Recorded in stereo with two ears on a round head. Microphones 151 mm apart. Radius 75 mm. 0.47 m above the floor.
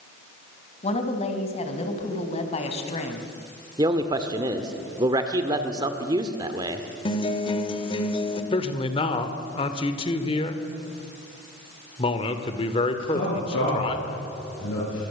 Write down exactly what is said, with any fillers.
One of the ladies had a little poodle led by a string. The only question is, will Rakib let himself be used that way? Certainly not. Aren't you two here? Mona could be very pertinent, right?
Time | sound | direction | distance
0.8 | a woman speaking | 35° left (ahead or behind) | 3.5 m
3.8 | a man speaking | 25° right (ahead or behind) | 1.7 m
7.0 | a guitar | 30° left (ahead or behind) | 1.8 m
8.5 | a man speaking | 30° left (ahead or behind) | 1.9 m
13.0 | a man speaking | 80° left | 9 m